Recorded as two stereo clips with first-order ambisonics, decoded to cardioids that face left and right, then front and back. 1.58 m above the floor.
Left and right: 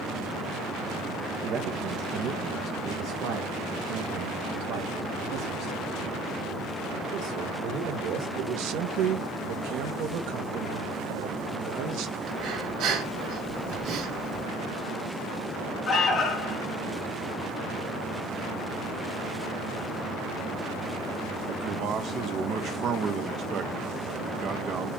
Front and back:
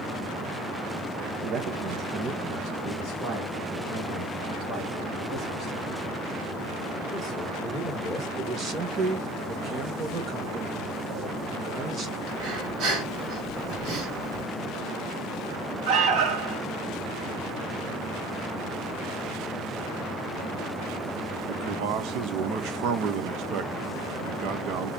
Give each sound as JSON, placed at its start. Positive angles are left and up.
{"t": 1.4, "sound": "a man speaking", "azimuth_deg": -140, "distance_m": 1.4}
{"t": 8.3, "sound": "a man speaking", "azimuth_deg": -120, "distance_m": 1.6}
{"t": 12.3, "sound": "breathing", "azimuth_deg": -130, "distance_m": 3.0}
{"t": 15.9, "sound": "an alarm", "azimuth_deg": 160, "distance_m": 3.5}
{"t": 21.5, "sound": "a man speaking", "azimuth_deg": -145, "distance_m": 1.4}